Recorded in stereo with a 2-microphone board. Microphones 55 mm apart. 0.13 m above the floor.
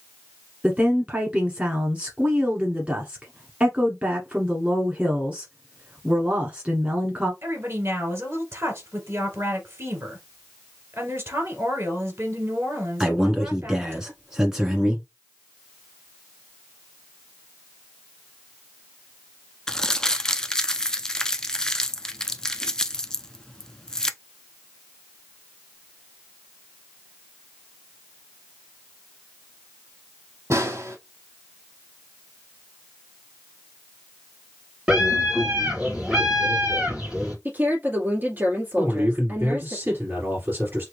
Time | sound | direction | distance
0.6 | a woman speaking | 25° right (ahead or behind) | 1.1 m
7.4 | a woman speaking | 60° right (ahead or behind) | 1.8 m
13.0 | a man speaking | 10° right (ahead or behind) | 1.2 m
19.7 | crumpling | 10° left (ahead or behind) | 0.5 m
30.5 | a snare drum | 65° right (ahead or behind) | 1.3 m
34.9 | a scream | 15° right (ahead or behind) | 1.7 m
37.5 | a woman speaking | 40° right (ahead or behind) | 1.9 m
38.8 | a man speaking | 40° right (ahead or behind) | 2.5 m